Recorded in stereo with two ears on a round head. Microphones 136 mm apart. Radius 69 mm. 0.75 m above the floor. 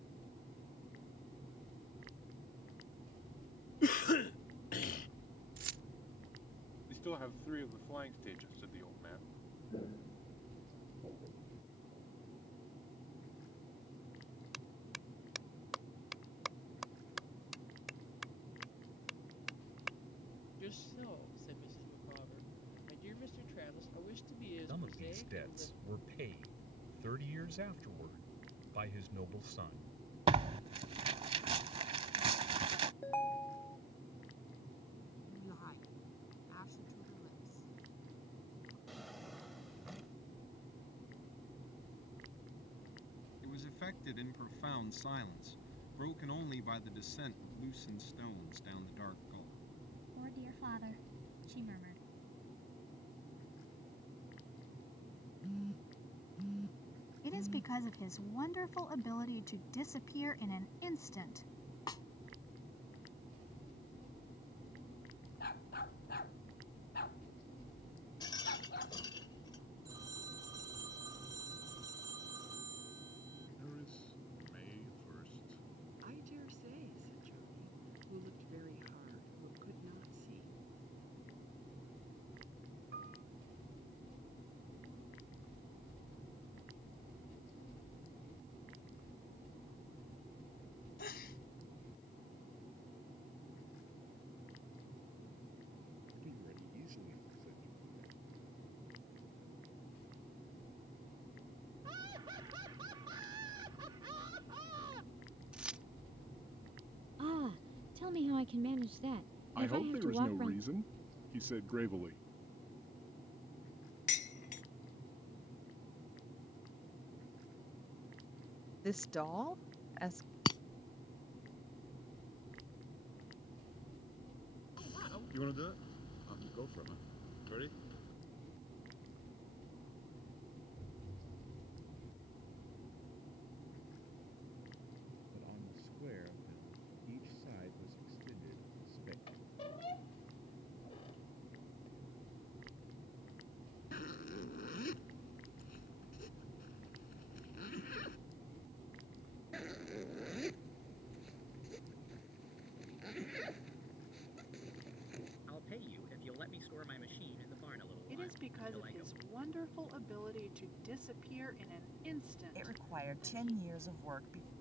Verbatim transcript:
We still have three of the flying stages, said the old man. Just so, said Missus Micawber. My dear Mister Travis, I wish to be as Some of these debts were paid thirty years afterward by his noble son. Lie. Asher to her lips. It was effected in profound silence, broken only by the descent of loosened stones down the dark gulf. Poor dear father, she murmured. It is because of his wonderful ability to disappear in an instant. Paris, May first. I dare say, said Jody, who looked very hard, but could not see. Be ready easily, said Juliet. Ah, tell me how I can manage that. I hope there is no reason, he said gravely. This doll? asked. Oh, wow. You want to do it? Um, go for it, man. Ready? But on the square of them, each side was extended a space. I'll pay you if you'll let me store my machine in the barn a little while. It is because of his wonderful ability to disappear in an instant. It required ten years of work before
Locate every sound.
3.8 s a cough: 60° left (ahead or behind)
5.6 s keys jangling: 60° right (ahead or behind)
6.9 s a man speaking: 15° left (ahead or behind)
9.7 s footsteps: 35° left (ahead or behind); by 12.4 s 35° right (ahead or behind)
14.5 s a clap: centre (ahead or behind)
20.6 s a woman speaking: 55° left (ahead or behind)
24.7 s a man speaking: 65° right (ahead or behind)
30.3 s tearing paper: 40° right (ahead or behind)
33.0 s a ringtone: 15° left (ahead or behind)
35.2 s a woman speaking: 20° left (ahead or behind)
38.9 s a drawer: centre (ahead or behind)
43.4 s a man speaking: 80° left
50.2 s a woman speaking: 80° right
55.4 s a phone buzzing: centre (ahead or behind)
57.2 s a woman speaking: 20° left (ahead or behind)
61.9 s a snare drum: 30° left (ahead or behind)
65.4 s a dog barking: 60° left (ahead or behind)
68.2 s a rattle: 30° left (ahead or behind)
69.8 s a phone ringing: 25° right (ahead or behind)
73.6 s a man speaking: 10° left (ahead or behind)
76.0 s a woman speaking: 55° right (ahead or behind)
82.9 s a piano: 75° right (ahead or behind)
91.0 s a sneeze: 65° left (ahead or behind)
96.1 s a man speaking: 60° right (ahead or behind)
101.8 s laughter: 30° right (ahead or behind)
105.5 s keys jangling: 5° right (ahead or behind)
107.2 s a woman speaking: 35° right (ahead or behind)
109.5 s a man speaking: 15° right (ahead or behind)
114.1 s dishes clattering: 55° left (ahead or behind)
118.8 s a woman speaking: centre (ahead or behind)
120.5 s breaking glass: 30° left (ahead or behind)
124.8 s a bicycle bell: 35° left (ahead or behind)
130.8 s an explosion: 25° left (ahead or behind)
135.3 s a man speaking: 80° right
139.3 s a squeak: 40° left (ahead or behind)
143.9 s a zipper: 55° left (ahead or behind)
149.5 s a zipper: centre (ahead or behind)
155.5 s a man speaking: 10° left (ahead or behind)
158.1 s a woman speaking: 10° right (ahead or behind)
162.6 s a woman speaking: 20° right (ahead or behind)